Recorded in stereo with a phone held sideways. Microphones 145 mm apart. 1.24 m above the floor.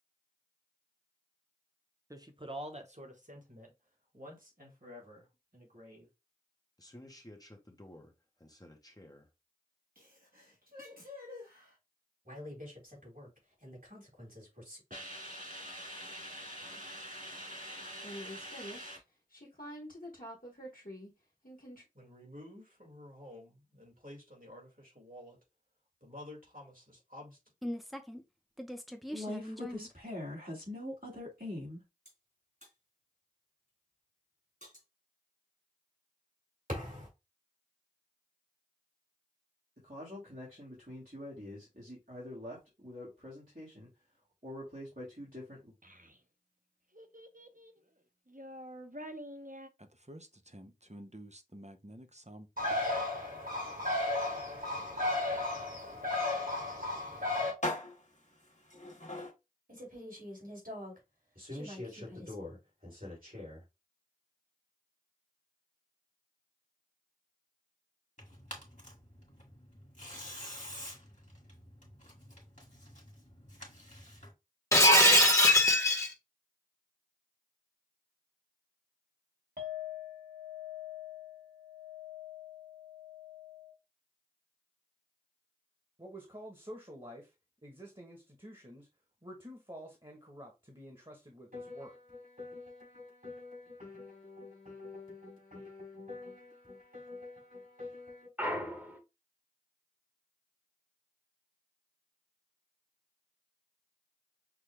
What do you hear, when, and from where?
2.1 s a man speaking: 20° right (ahead or behind), 0.7 m; by 6.1 s 80° right, 3 m
6.8 s a man speaking: 25° left (ahead or behind), 0.9 m
9.9 s a sneeze: 85° right, 1.2 m
12.2 s a man speaking: 75° right (ahead or behind), 3.5 m
14.9 s a hiss: 70° right (ahead or behind), 3 m
18.0 s a woman speaking: 80° left, 1.2 m
21.9 s a man speaking: 75° right (ahead or behind), 2 m
27.6 s a woman speaking: centre (ahead or behind), 0.7 m
29.1 s a woman speaking: 80° right, 2 m
32.0 s a crack: 65° right (ahead or behind), 3.5 m
36.7 s a thud: 65° right (ahead or behind), 2.0 m
39.8 s a man speaking: 75° right (ahead or behind), 1.7 m
45.8 s a child speaking: 70° right (ahead or behind), 0.7 m
49.8 s a man speaking: 50° right (ahead or behind), 0.6 m
52.6 s a bird: 75° right (ahead or behind), 1.8 m
57.6 s dishes clattering: 55° left (ahead or behind), 1.2 m
59.7 s a woman speaking: 85° right, 2.5 m
61.4 s a man speaking: 85° right, 2.5 m
68.2 s tearing paper: 60° left (ahead or behind), 1.5 m
74.7 s breaking glass: 20° left (ahead or behind), 1.1 m
79.6 s a clink: 80° right, 1.9 m
86.0 s a man speaking: 35° right (ahead or behind), 1.0 m
91.5 s a piano: 75° right (ahead or behind), 4 m
98.4 s a clunk: 10° right (ahead or behind), 0.9 m